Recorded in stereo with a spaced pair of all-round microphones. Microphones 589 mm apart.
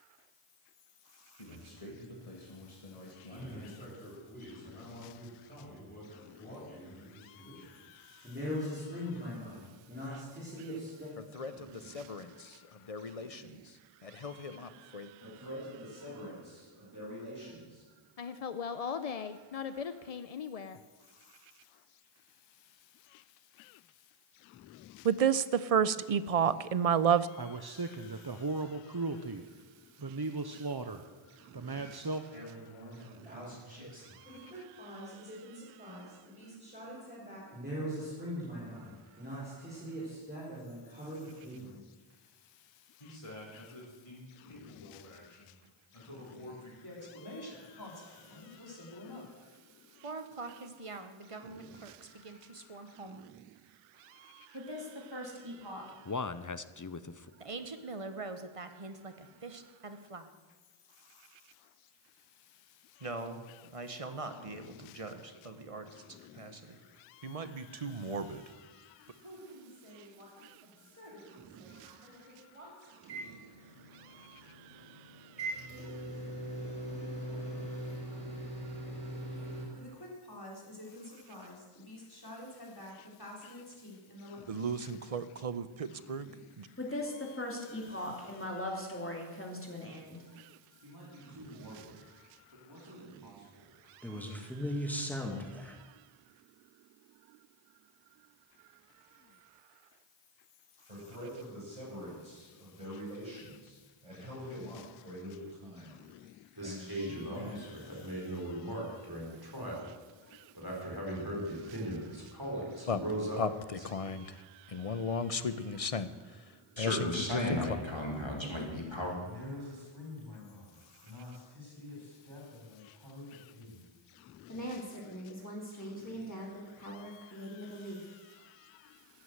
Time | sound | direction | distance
1.4 | a man speaking | 80° left | 2.5 m
3.3 | a man speaking | 15° left (ahead or behind) | 6 m
8.2 | a man speaking | 20° right (ahead or behind) | 4.5 m
11.2 | a man speaking | 75° left (ahead or behind) | 1.0 m
15.2 | a man speaking | 30° right (ahead or behind) | 7 m
18.2 | a woman speaking | 80° left | 0.7 m
25.1 | a woman speaking | 75° right (ahead or behind) | 0.6 m
27.4 | a man speaking | 40° right (ahead or behind) | 0.7 m
32.3 | a man speaking | 85° right | 7.5 m
34.2 | a woman speaking | 20° right (ahead or behind) | 6 m
37.5 | a man speaking | 15° right (ahead or behind) | 4.5 m
43.0 | a man speaking | 65° left (ahead or behind) | 3.5 m
46.8 | a woman speaking | 40° left (ahead or behind) | 3.5 m
50.0 | a woman speaking | 60° right (ahead or behind) | 1.2 m
54.5 | a woman speaking | 45° right (ahead or behind) | 3 m
56.0 | a man speaking | 35° left (ahead or behind) | 0.6 m
57.4 | a woman speaking | 65° right (ahead or behind) | 1.2 m
63.0 | a man speaking | 65° right (ahead or behind) | 1.4 m
67.2 | a man speaking | 80° right | 1.0 m
69.2 | a woman speaking | 60° right (ahead or behind) | 3.5 m
73.0 | a microwave | 60° right (ahead or behind) | 4.5 m
79.8 | a woman speaking | 40° left (ahead or behind) | 4 m
84.5 | a man speaking | 70° right (ahead or behind) | 0.7 m
86.8 | a woman speaking | 20° left (ahead or behind) | 2.5 m
90.8 | a man speaking | 40° right (ahead or behind) | 3.5 m
94.0 | a man speaking | 5° left (ahead or behind) | 2 m
100.9 | a man speaking | 70° right (ahead or behind) | 8.5 m
106.6 | a man speaking | 40° right (ahead or behind) | 4.5 m
112.9 | a man speaking | 70° left (ahead or behind) | 0.8 m
116.8 | a man speaking | 50° left (ahead or behind) | 3.5 m
119.2 | a man speaking | 45° right (ahead or behind) | 3.5 m
124.5 | a woman speaking | 30° left (ahead or behind) | 2.5 m